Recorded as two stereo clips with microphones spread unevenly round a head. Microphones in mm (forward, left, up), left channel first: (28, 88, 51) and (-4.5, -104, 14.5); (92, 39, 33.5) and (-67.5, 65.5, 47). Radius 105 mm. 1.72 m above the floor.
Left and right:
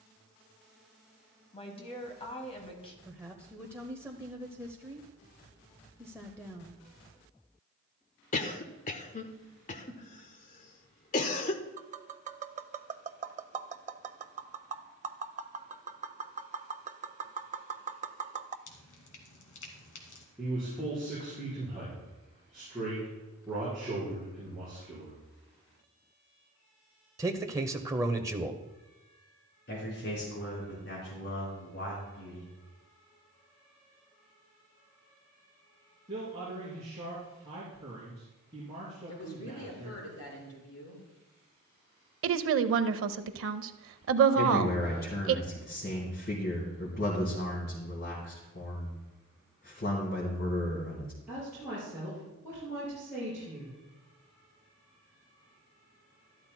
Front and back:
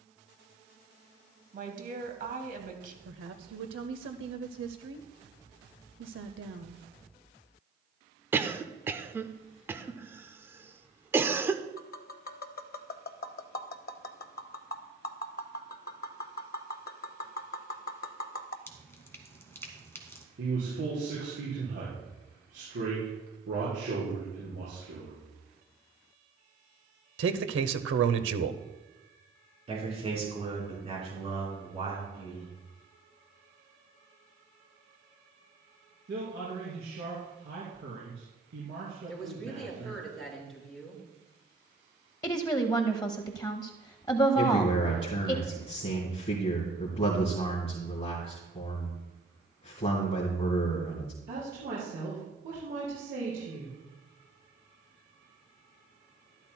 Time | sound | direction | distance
1.5 | a woman speaking | 145° left | 2 m
3.0 | a woman speaking | straight behind | 0.6 m
8.3 | a cough | 105° left | 0.7 m
11.8 | tapping | 45° right | 0.5 m
18.7 | dripping | 65° left | 1.9 m
20.4 | a man speaking | 175° left | 5 m
27.2 | a man speaking | straight behind | 0.7 m
29.7 | a man speaking | 120° left | 4 m
36.1 | a man speaking | 170° right | 3 m
39.1 | a woman speaking | 80° left | 5 m
42.2 | a woman speaking | 80° right | 0.6 m
44.4 | a man speaking | 40° left | 3 m
51.3 | a woman speaking | straight behind | 5 m